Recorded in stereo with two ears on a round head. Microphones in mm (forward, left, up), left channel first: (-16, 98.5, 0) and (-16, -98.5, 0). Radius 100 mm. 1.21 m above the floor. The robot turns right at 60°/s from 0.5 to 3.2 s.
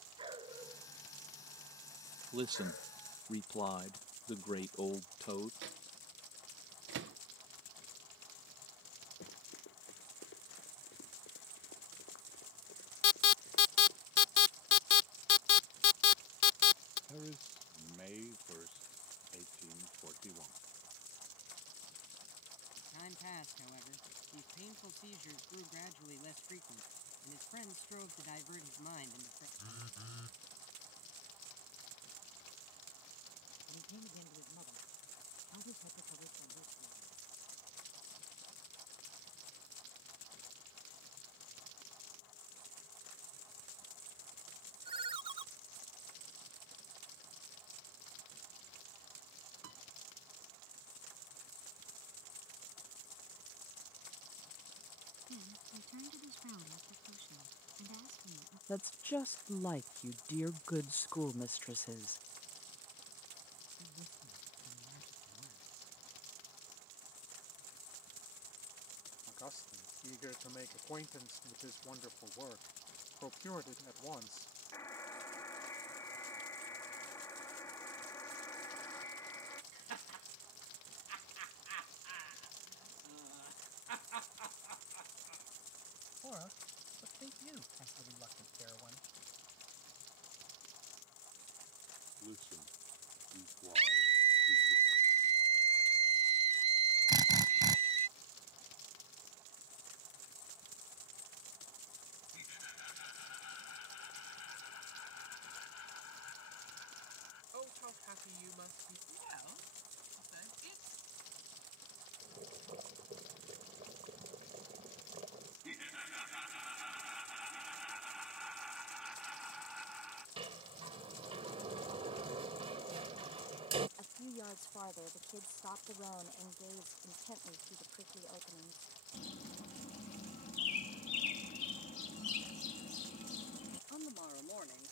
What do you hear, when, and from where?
0.2 s a dog barking: 25° right (ahead or behind); by 3.0 s 55° left (ahead or behind)
2.3 s a man speaking: 30° right; by 5.5 s 20° left
5.6 s a microwave: 55° right (ahead or behind)
9.2 s running footsteps: 60° left (ahead or behind); by 14.0 s 55° left (ahead or behind)
13.0 s an alarm: 60° left (ahead or behind)
17.1 s a man speaking: 5° right (ahead or behind)
22.8 s a man speaking: 30° left (ahead or behind)
29.6 s a phone buzzing: 65° left (ahead or behind)
33.6 s a man speaking: 85° left
44.9 s a ringtone: 25° right (ahead or behind)
49.6 s a piano: 60° right (ahead or behind)
55.3 s a woman speaking: 55° right (ahead or behind)
58.7 s a woman speaking: 10° left (ahead or behind)
63.8 s a woman speaking: 55° right (ahead or behind)
69.3 s a man speaking: 15° left (ahead or behind)
74.7 s a buzzer: 15° left (ahead or behind)
79.7 s laughter: 75° right (ahead or behind)
86.2 s a man speaking: 5° left (ahead or behind)
92.2 s a man speaking: 25° right (ahead or behind)
93.8 s a scream: 30° right (ahead or behind)
97.1 s a drill: 20° right (ahead or behind)
102.3 s laughter: 80° left
107.5 s a woman speaking: 55° right (ahead or behind)
109.1 s a woman speaking: 70° right (ahead or behind)
112.2 s boiling: 30° right (ahead or behind)
115.6 s laughter: 5° right (ahead or behind)
120.4 s a sliding door: 25° right (ahead or behind)
124.0 s a woman speaking: 20° left (ahead or behind)
129.1 s a bird: 30° left (ahead or behind)
133.9 s a man speaking: 50° left (ahead or behind)